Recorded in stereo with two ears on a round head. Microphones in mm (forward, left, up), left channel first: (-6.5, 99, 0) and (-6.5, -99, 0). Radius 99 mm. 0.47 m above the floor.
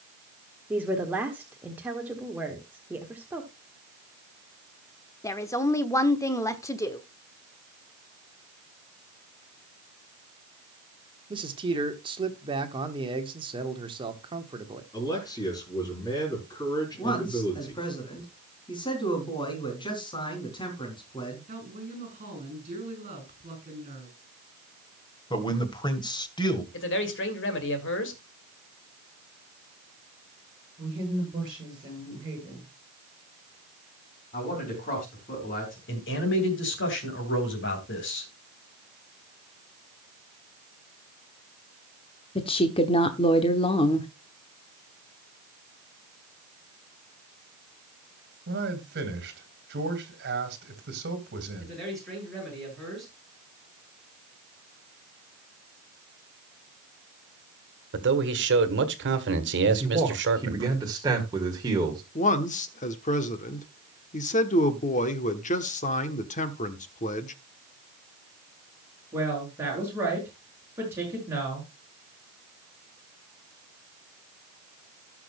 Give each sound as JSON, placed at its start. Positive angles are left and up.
{"t": 0.7, "sound": "a woman speaking", "side_deg": -10, "distance_m": 1.4}
{"t": 5.2, "sound": "a woman speaking", "side_deg": 15, "distance_m": 1.0}
{"t": 11.3, "sound": "a man speaking", "side_deg": -20, "distance_m": 1.4}
{"t": 14.9, "sound": "a man speaking", "side_deg": 20, "distance_m": 4.0}
{"t": 17.0, "sound": "a man speaking", "side_deg": 20, "distance_m": 4.0}
{"t": 21.5, "sound": "a woman speaking", "side_deg": -30, "distance_m": 7.0}
{"t": 25.3, "sound": "a man speaking", "side_deg": 20, "distance_m": 1.8}
{"t": 26.7, "sound": "a man speaking", "side_deg": 60, "distance_m": 2.5}
{"t": 30.8, "sound": "a woman speaking", "side_deg": -20, "distance_m": 8.0}
{"t": 34.3, "sound": "a man speaking", "side_deg": 35, "distance_m": 4.5}
{"t": 35.9, "sound": "a man speaking", "side_deg": 60, "distance_m": 3.5}
{"t": 42.4, "sound": "a woman speaking", "side_deg": 25, "distance_m": 1.0}
{"t": 48.5, "sound": "a man speaking", "side_deg": -50, "distance_m": 2.5}
{"t": 51.6, "sound": "a man speaking", "side_deg": 0, "distance_m": 8.5}
{"t": 57.9, "sound": "a man speaking", "side_deg": -55, "distance_m": 1.6}
{"t": 59.7, "sound": "a man speaking", "side_deg": -20, "distance_m": 1.9}
{"t": 62.1, "sound": "a man speaking", "side_deg": 35, "distance_m": 1.2}
{"t": 69.1, "sound": "a woman speaking", "side_deg": -10, "distance_m": 7.5}